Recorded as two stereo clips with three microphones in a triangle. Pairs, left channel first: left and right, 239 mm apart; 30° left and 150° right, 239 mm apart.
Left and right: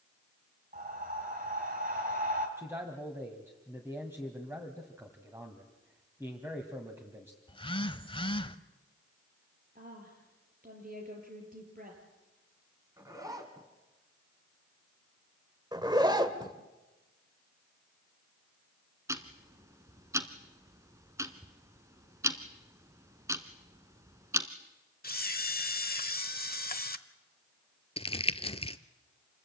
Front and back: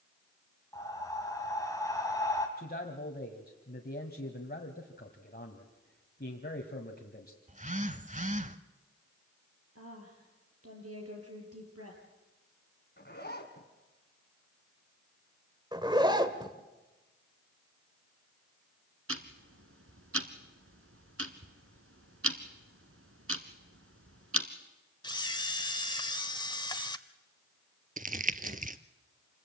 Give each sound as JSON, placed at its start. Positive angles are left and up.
{"t": 0.7, "sound": "breathing", "azimuth_deg": -45, "distance_m": 3.0}
{"t": 2.6, "sound": "a man speaking", "azimuth_deg": -10, "distance_m": 1.9}
{"t": 7.5, "sound": "a phone buzzing", "azimuth_deg": 160, "distance_m": 0.9}
{"t": 9.8, "sound": "a woman speaking", "azimuth_deg": -145, "distance_m": 6.5}
{"t": 13.0, "sound": "a zipper", "azimuth_deg": -15, "distance_m": 2.5}
{"t": 15.7, "sound": "a zipper", "azimuth_deg": -120, "distance_m": 1.5}
{"t": 19.1, "sound": "ticking", "azimuth_deg": -170, "distance_m": 1.5}
{"t": 25.0, "sound": "a camera shutter", "azimuth_deg": 90, "distance_m": 0.9}
{"t": 28.0, "sound": "crumpling", "azimuth_deg": 160, "distance_m": 1.0}